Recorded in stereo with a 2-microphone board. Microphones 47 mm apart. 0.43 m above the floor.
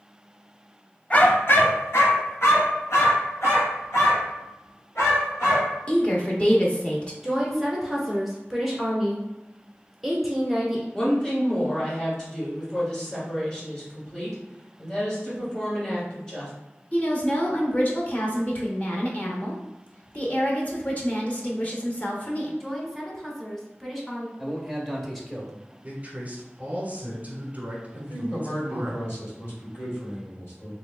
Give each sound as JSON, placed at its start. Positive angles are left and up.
{"t": 1.1, "sound": "a dog barking", "side_deg": 30, "distance_m": 0.5}
{"t": 5.9, "sound": "a woman speaking", "side_deg": 25, "distance_m": 0.8}
{"t": 7.2, "sound": "a woman speaking", "side_deg": 0, "distance_m": 1.4}
{"t": 10.9, "sound": "a woman speaking", "side_deg": 15, "distance_m": 1.8}
{"t": 16.9, "sound": "a woman speaking", "side_deg": 30, "distance_m": 0.9}
{"t": 22.6, "sound": "a woman speaking", "side_deg": 10, "distance_m": 1.2}
{"t": 24.4, "sound": "a man speaking", "side_deg": 5, "distance_m": 0.8}
{"t": 25.8, "sound": "a man speaking", "side_deg": -30, "distance_m": 1.0}
{"t": 27.9, "sound": "a man speaking", "side_deg": 55, "distance_m": 1.6}